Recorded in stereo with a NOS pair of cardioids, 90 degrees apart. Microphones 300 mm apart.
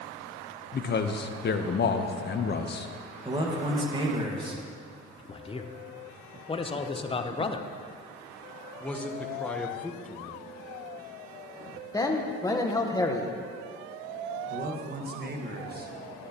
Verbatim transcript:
Because they're the moth and Russ. Love one's neighbors. My dear, what is all this about her brother? Was it the cry of Futun? Then Brennan held Harry. Love one's neighbors.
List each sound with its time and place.
0.7 s a man speaking: 35° left, 0.8 m
3.2 s a man speaking: 15° right, 1.6 m
5.2 s a man speaking: 20° left, 0.7 m
8.8 s a man speaking: 5° left, 1.0 m
11.9 s a man speaking: 10° left, 1.1 m
14.5 s a man speaking: 30° right, 1.6 m